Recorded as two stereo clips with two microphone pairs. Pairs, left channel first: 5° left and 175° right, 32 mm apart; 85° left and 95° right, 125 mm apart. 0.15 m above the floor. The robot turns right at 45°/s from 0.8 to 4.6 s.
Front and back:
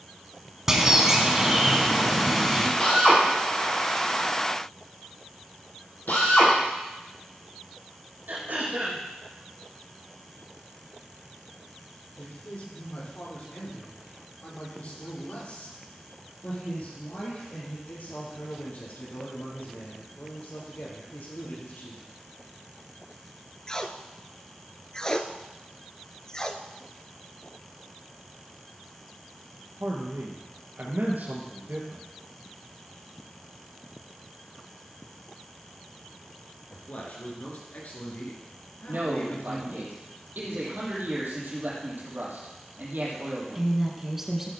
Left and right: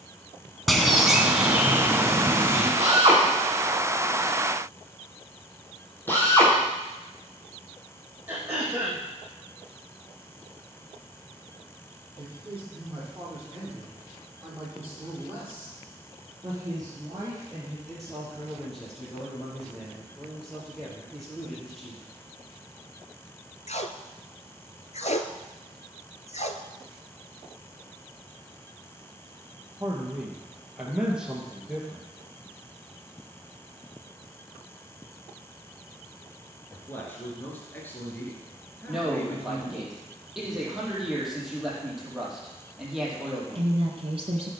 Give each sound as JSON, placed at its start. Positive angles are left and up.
{"t": 0.7, "sound": "a bird", "azimuth_deg": 175, "distance_m": 1.6}
{"t": 2.8, "sound": "a drill", "azimuth_deg": -70, "distance_m": 4.5}
{"t": 8.3, "sound": "throat clearing", "azimuth_deg": -170, "distance_m": 4.0}
{"t": 12.2, "sound": "a man speaking", "azimuth_deg": -25, "distance_m": 5.5}
{"t": 16.4, "sound": "a woman speaking", "azimuth_deg": -35, "distance_m": 5.5}
{"t": 17.9, "sound": "a man speaking", "azimuth_deg": -5, "distance_m": 4.5}
{"t": 23.7, "sound": "tape being pulled", "azimuth_deg": 70, "distance_m": 0.8}
{"t": 29.8, "sound": "a man speaking", "azimuth_deg": 180, "distance_m": 3.0}
{"t": 36.7, "sound": "a man speaking", "azimuth_deg": 10, "distance_m": 2.5}
{"t": 38.9, "sound": "a man speaking", "azimuth_deg": 180, "distance_m": 4.5}
{"t": 43.5, "sound": "a woman speaking", "azimuth_deg": -100, "distance_m": 1.6}